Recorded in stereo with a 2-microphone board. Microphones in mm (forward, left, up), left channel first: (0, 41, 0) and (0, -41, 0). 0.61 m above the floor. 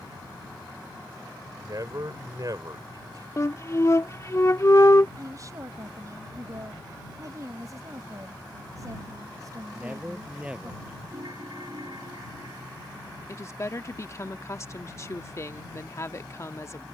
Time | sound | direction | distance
1.6 | a man speaking | 50° right (ahead or behind) | ?
3.4 | a flute | 40° left (ahead or behind) | ?
5.2 | a woman speaking | 45° right (ahead or behind) | ?
9.7 | a man speaking | 15° right (ahead or behind) | ?
11.1 | a ringtone | 65° right (ahead or behind) | ?
13.3 | a woman speaking | 35° left (ahead or behind) | ?